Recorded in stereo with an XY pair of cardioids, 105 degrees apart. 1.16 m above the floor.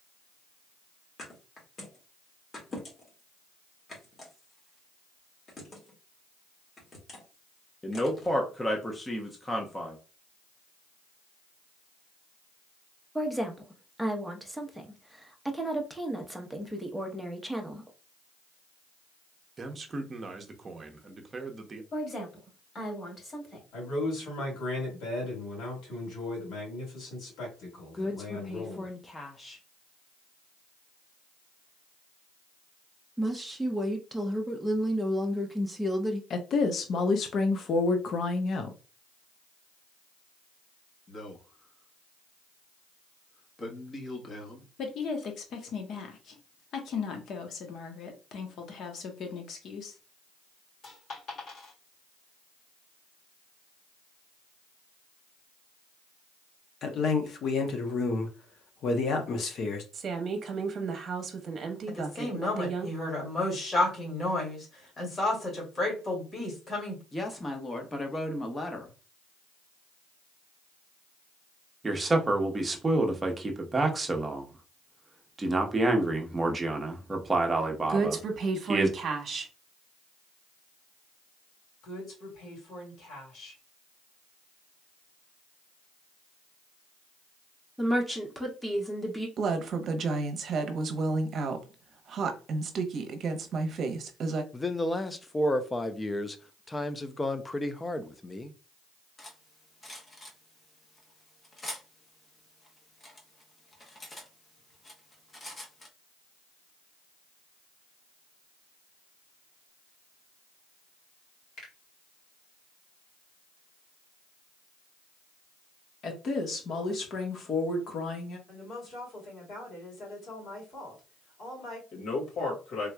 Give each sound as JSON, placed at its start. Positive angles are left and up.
{"t": 1.2, "sound": "a thud", "azimuth_deg": 40, "distance_m": 1.6}
{"t": 7.8, "sound": "a man speaking", "azimuth_deg": 15, "distance_m": 0.8}
{"t": 13.2, "sound": "a woman speaking", "azimuth_deg": -5, "distance_m": 0.9}
{"t": 19.6, "sound": "a man speaking", "azimuth_deg": -30, "distance_m": 0.8}
{"t": 21.9, "sound": "a woman speaking", "azimuth_deg": 35, "distance_m": 2.0}
{"t": 23.7, "sound": "a man speaking", "azimuth_deg": 70, "distance_m": 2.5}
{"t": 27.9, "sound": "a woman speaking", "azimuth_deg": 20, "distance_m": 0.6}
{"t": 33.2, "sound": "a woman speaking", "azimuth_deg": 0, "distance_m": 0.7}
{"t": 36.3, "sound": "a woman speaking", "azimuth_deg": 55, "distance_m": 0.5}
{"t": 41.1, "sound": "a man speaking", "azimuth_deg": 35, "distance_m": 1.3}
{"t": 44.8, "sound": "a woman speaking", "azimuth_deg": 65, "distance_m": 1.1}
{"t": 50.8, "sound": "a dropped coin", "azimuth_deg": 60, "distance_m": 2.0}
{"t": 56.8, "sound": "a man speaking", "azimuth_deg": 65, "distance_m": 0.9}
{"t": 59.9, "sound": "a woman speaking", "azimuth_deg": -50, "distance_m": 1.0}
{"t": 61.9, "sound": "a woman speaking", "azimuth_deg": 30, "distance_m": 2.0}
{"t": 67.1, "sound": "a woman speaking", "azimuth_deg": 25, "distance_m": 1.1}
{"t": 71.8, "sound": "a man speaking", "azimuth_deg": -20, "distance_m": 0.9}
{"t": 77.9, "sound": "a woman speaking", "azimuth_deg": -50, "distance_m": 1.2}
{"t": 81.8, "sound": "a woman speaking", "azimuth_deg": 70, "distance_m": 2.5}
{"t": 87.8, "sound": "a woman speaking", "azimuth_deg": 5, "distance_m": 1.2}
{"t": 89.4, "sound": "a woman speaking", "azimuth_deg": -55, "distance_m": 0.8}
{"t": 94.5, "sound": "a man speaking", "azimuth_deg": 15, "distance_m": 0.5}
{"t": 99.2, "sound": "cutlery clinking", "azimuth_deg": 25, "distance_m": 1.0}
{"t": 111.6, "sound": "a finger snap", "azimuth_deg": 60, "distance_m": 2.0}
{"t": 116.0, "sound": "a woman speaking", "azimuth_deg": 55, "distance_m": 1.4}
{"t": 118.5, "sound": "a woman speaking", "azimuth_deg": 55, "distance_m": 2.5}
{"t": 121.9, "sound": "a man speaking", "azimuth_deg": 65, "distance_m": 2.0}